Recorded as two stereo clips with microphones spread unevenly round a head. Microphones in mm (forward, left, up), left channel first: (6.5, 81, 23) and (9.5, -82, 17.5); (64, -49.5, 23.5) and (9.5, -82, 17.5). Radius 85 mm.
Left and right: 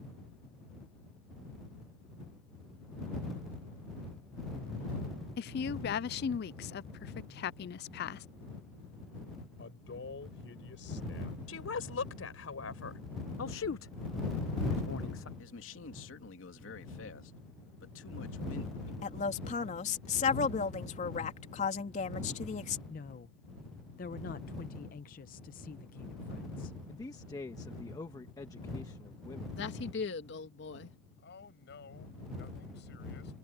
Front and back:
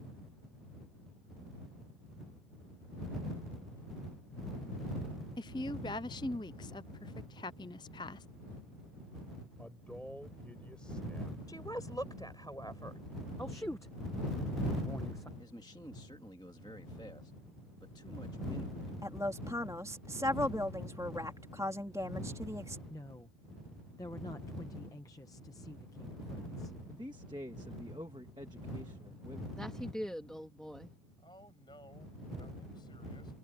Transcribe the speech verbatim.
A few ravishing weeks of perfect happiness passed. A dull, hideous snap. She was looked at, however. I'll shoot. Warning sign. His machine certainly goes very fast, but too much wind. At Los Panos, several buildings were wrecked, causing damage to the ex- No, there were not twenty anxious to see the King of France. These days of the over-education of women. That he did, old boy.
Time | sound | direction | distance
5.4 | a woman speaking | 60° left | ?
9.6 | a man speaking | 115° left | ?
11.5 | a woman speaking | 95° left | ?
13.4 | a man speaking | 100° left | ?
15.4 | a man speaking | 85° left | ?
19.0 | a woman speaking | 140° left | ?
22.9 | a woman speaking | 65° left | ?
26.9 | a man speaking | 160° left | ?
29.6 | a woman speaking | 115° left | ?
31.2 | a man speaking | 65° left | ?